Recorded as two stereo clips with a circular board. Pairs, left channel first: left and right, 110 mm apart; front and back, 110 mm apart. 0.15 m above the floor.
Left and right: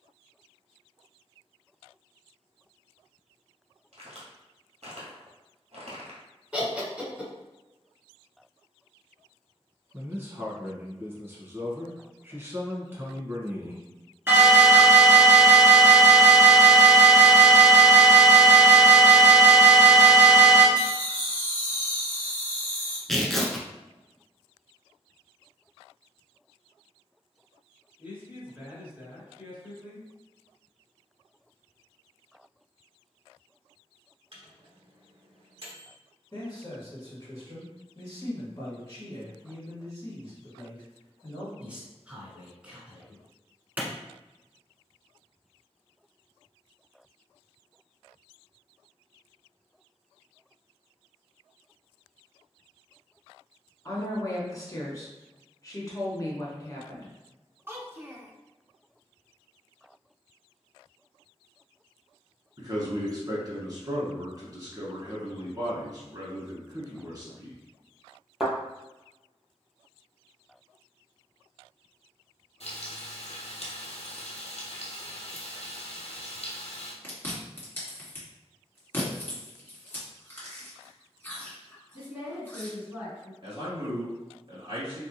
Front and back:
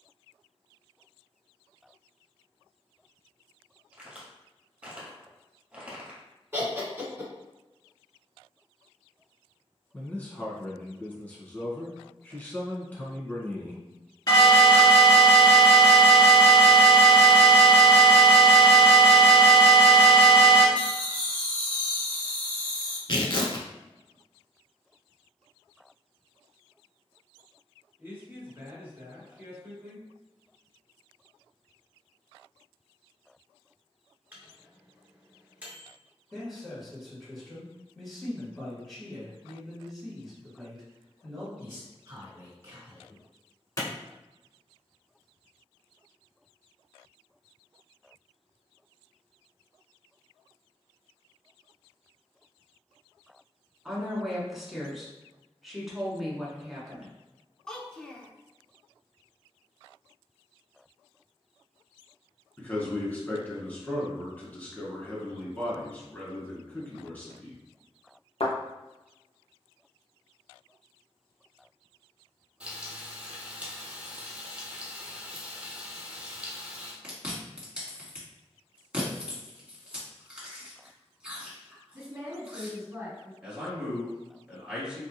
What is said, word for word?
When this heart-rending business was over, she summoned Tony Bernini. Is he as bad as that? She asked quickly. There, sir, said Sir Tristram, Miss Seaman by the cheer, near the disease, replied, not Miss Highway Capital. On our way up the stairs, she told me what had happened. Because we expect an astronomer to discover heavenly bodies rather than cooking recipe. This man has saved his life. As I move, an icy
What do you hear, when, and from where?
3.9 s a crack: 100° right, 1.4 m
6.5 s laughter: 155° right, 1.3 m
9.9 s a man speaking: 50° right, 1.1 m
14.3 s an alarm: 30° right, 1.9 m
20.8 s laughter: 55° left, 1.6 m
23.1 s tearing paper: straight ahead, 0.7 m
28.0 s a man speaking: 140° right, 1.8 m
34.3 s a microwave: 110° right, 1.5 m
36.3 s a man speaking: 95° left, 1.6 m
41.6 s a man speaking: 155° right, 1.7 m
43.8 s a clap: 25° right, 1.0 m
53.9 s a woman speaking: 95° left, 1.2 m
57.7 s a child speaking: 70° right, 0.7 m
62.6 s a man speaking: 65° right, 1.4 m
68.4 s a thud: 5° right, 1.4 m
72.6 s frying: 105° left, 0.9 m
77.0 s chewing: 120° left, 1.4 m
82.0 s a woman speaking: 155° right, 1.9 m
83.4 s a man speaking: 100° right, 1.7 m